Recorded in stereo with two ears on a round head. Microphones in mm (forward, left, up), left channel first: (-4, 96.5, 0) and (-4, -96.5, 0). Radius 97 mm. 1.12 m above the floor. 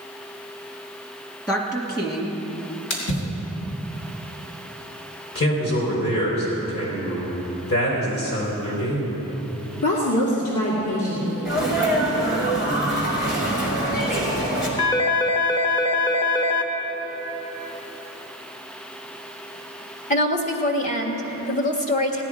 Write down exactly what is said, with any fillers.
Doctor King. Kemp is over there, said the technical. That is the son of their game. Ross knows to try patient. And almost before the end, the little story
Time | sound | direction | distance
1.5 | a woman speaking | 15° left (ahead or behind) | 2.5 m
2.9 | a splash | 70° left (ahead or behind) | 4 m
5.3 | a man speaking | 70° left (ahead or behind) | 4 m
9.8 | a woman speaking | 70° left (ahead or behind) | 2.5 m
11.4 | a sneeze | 45° left (ahead or behind) | 5 m
14.8 | a phone ringing | 20° left (ahead or behind) | 1.0 m
20.1 | a woman speaking | 35° left (ahead or behind) | 1.6 m